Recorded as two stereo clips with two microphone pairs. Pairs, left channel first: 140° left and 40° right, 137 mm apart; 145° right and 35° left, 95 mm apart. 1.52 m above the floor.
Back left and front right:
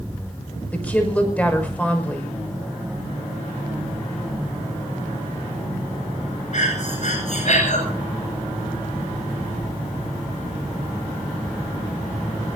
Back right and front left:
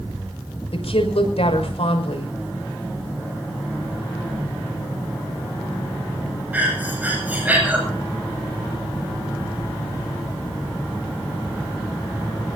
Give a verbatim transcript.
The kid looked at her fondly.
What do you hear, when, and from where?
0.7 s a woman speaking: 140° right, 6 m
6.5 s breathing: 110° left, 8.5 m